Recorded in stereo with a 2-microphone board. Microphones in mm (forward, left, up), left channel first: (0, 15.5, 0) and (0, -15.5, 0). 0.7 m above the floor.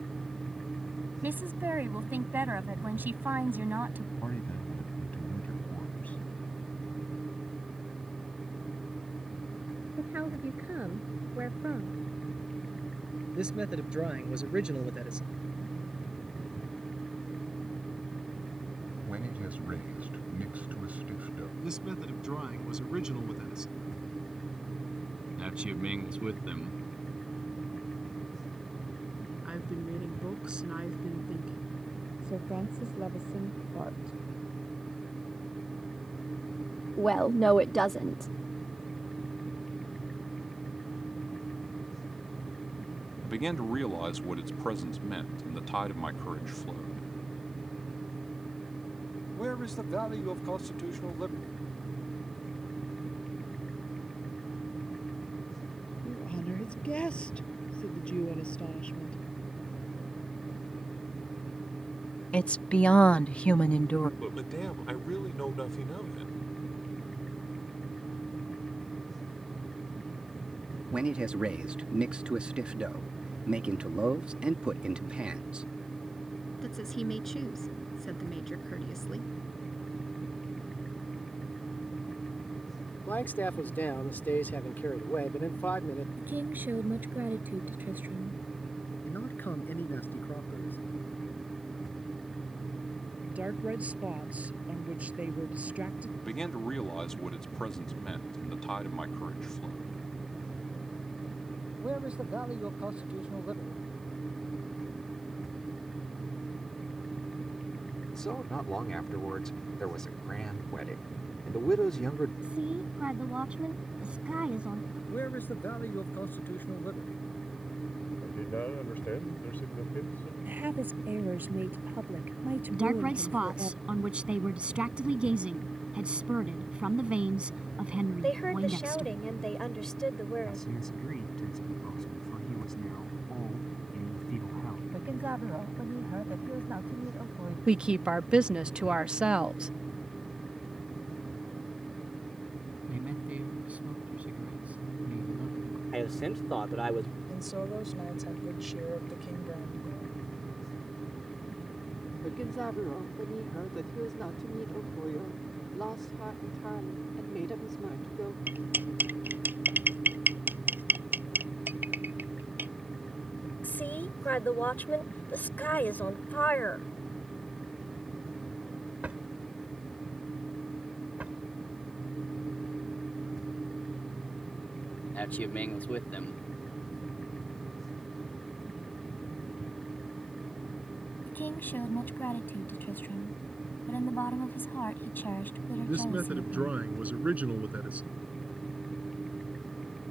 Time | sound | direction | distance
1.2 | a woman speaking | 75° right (ahead or behind) | ?
4.2 | a man speaking | 50° left (ahead or behind) | ?
10.0 | a woman speaking | 60° right (ahead or behind) | ?
13.3 | a man speaking | 30° right (ahead or behind) | ?
19.1 | a man speaking | 50° right (ahead or behind) | ?
21.6 | a man speaking | 20° right (ahead or behind) | ?
25.4 | a man speaking | 35° right (ahead or behind) | ?
29.4 | a woman speaking | 30° right (ahead or behind) | ?
32.2 | a woman speaking | 25° right (ahead or behind) | ?
37.0 | a woman speaking | 10° left (ahead or behind) | ?
43.2 | a man speaking | 5° left (ahead or behind) | ?
49.4 | a man speaking | 5° left (ahead or behind) | ?
56.0 | a woman speaking | 30° left (ahead or behind) | ?
62.3 | a woman speaking | 40° left (ahead or behind) | ?
64.2 | a man speaking | 10° left (ahead or behind) | ?
70.9 | a man speaking | 35° right (ahead or behind) | ?
76.6 | a woman speaking | 10° left (ahead or behind) | ?
83.1 | a man speaking | 65° left (ahead or behind) | ?
86.2 | a woman speaking | 70° right (ahead or behind) | ?
89.0 | a man speaking | 85° left | ?
93.3 | a woman speaking | 45° right (ahead or behind) | ?
96.2 | a man speaking | 15° left (ahead or behind) | ?
101.8 | a man speaking | 35° right (ahead or behind) | ?
108.1 | a man speaking | 20° left (ahead or behind) | ?
112.4 | a woman speaking | 35° right (ahead or behind) | ?
115.1 | a man speaking | 80° left | ?
118.2 | a man speaking | 70° left (ahead or behind) | ?
120.5 | a woman speaking | 65° right (ahead or behind) | ?
122.7 | a woman speaking | 35° right (ahead or behind) | ?
128.2 | a woman speaking | 15° left (ahead or behind) | ?
130.4 | a man speaking | 15° left (ahead or behind) | ?
134.9 | a woman speaking | 70° right (ahead or behind) | ?
137.7 | a woman speaking | 30° right (ahead or behind) | ?
142.9 | a man speaking | 45° right (ahead or behind) | ?
145.9 | a man speaking | 5° left (ahead or behind) | ?
147.3 | a woman speaking | 5° right (ahead or behind) | ?
152.2 | a woman speaking | 5° left (ahead or behind) | ?
158.5 | cutlery clinking | 90° right | ?
163.6 | a woman speaking | 65° left (ahead or behind) | ?
169.0 | a drawer | 50° right (ahead or behind) | ?
175.1 | a man speaking | 55° left (ahead or behind) | ?
181.3 | a woman speaking | 80° left | ?
185.9 | a man speaking | 45° right (ahead or behind) | ?